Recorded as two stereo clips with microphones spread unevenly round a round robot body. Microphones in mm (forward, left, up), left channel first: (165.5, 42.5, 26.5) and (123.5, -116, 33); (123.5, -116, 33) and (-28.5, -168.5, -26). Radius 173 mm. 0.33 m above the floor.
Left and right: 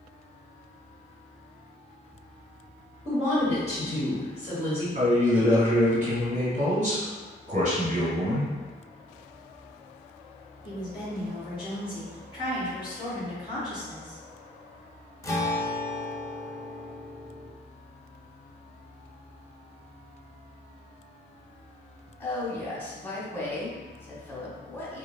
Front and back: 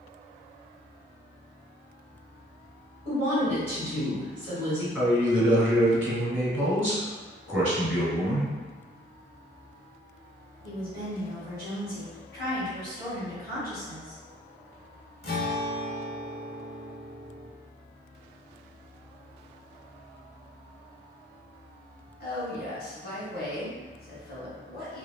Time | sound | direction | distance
3.0 | a woman speaking | straight behind | 1.8 m
5.0 | a man speaking | 90° right | 1.6 m
10.6 | a woman speaking | 115° left | 1.2 m
15.2 | a guitar | 15° left | 0.6 m
22.2 | a woman speaking | 5° left | 1.1 m